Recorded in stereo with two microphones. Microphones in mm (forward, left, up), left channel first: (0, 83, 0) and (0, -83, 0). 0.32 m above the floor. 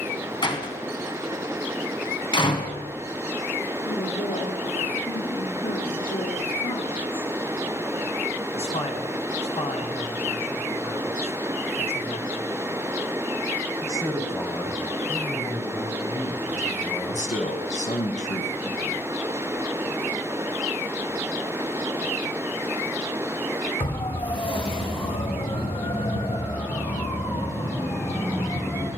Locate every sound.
0.4 s a door slam: 30° left (ahead or behind), 1.7 m
3.9 s a woman speaking: 75° left (ahead or behind), 4 m
8.5 s a man speaking: 40° left (ahead or behind), 2.5 m
13.8 s a man speaking: 20° left (ahead or behind), 2.5 m
17.1 s a man speaking: 55° left (ahead or behind), 2 m
23.8 s a siren: 30° left (ahead or behind), 2 m; by 28.9 s 20° left (ahead or behind), 4 m